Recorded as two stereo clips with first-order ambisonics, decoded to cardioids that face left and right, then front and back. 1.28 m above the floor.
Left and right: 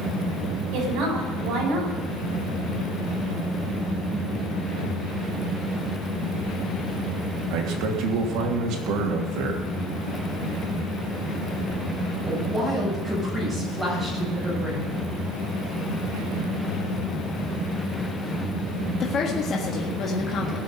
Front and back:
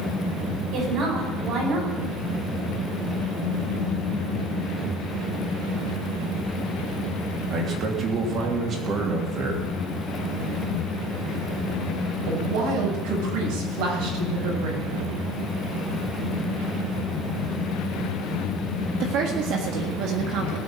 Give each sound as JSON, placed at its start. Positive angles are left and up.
{"t": 0.7, "sound": "a woman speaking", "azimuth_deg": -135, "distance_m": 5.5}
{"t": 7.5, "sound": "a man speaking", "azimuth_deg": -125, "distance_m": 3.0}
{"t": 12.3, "sound": "a woman speaking", "azimuth_deg": -175, "distance_m": 6.0}
{"t": 19.0, "sound": "a woman speaking", "azimuth_deg": 150, "distance_m": 1.7}